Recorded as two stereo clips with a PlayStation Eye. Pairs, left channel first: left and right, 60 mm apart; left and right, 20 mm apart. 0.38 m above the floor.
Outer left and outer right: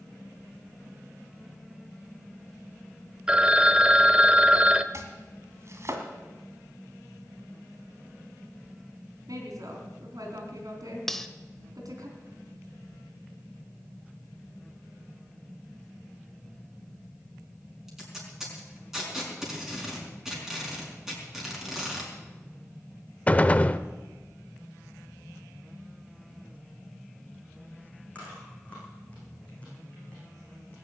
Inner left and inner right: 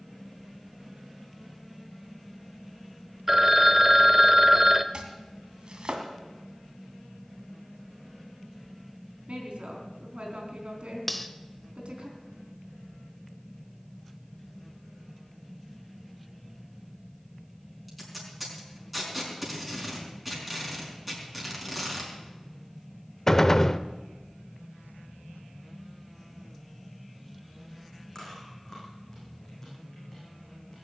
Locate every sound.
3.3 s a phone ringing: 15° right (ahead or behind), 0.6 m
4.9 s chopping: 50° right (ahead or behind), 2.0 m
9.3 s a woman speaking: 70° right (ahead or behind), 3.5 m
11.1 s cutlery clinking: 5° left (ahead or behind), 0.9 m
17.9 s tape being pulled: 5° right (ahead or behind), 5 m
23.3 s a gunshot: 25° left (ahead or behind), 0.5 m
28.1 s chewing: 25° left (ahead or behind), 7.5 m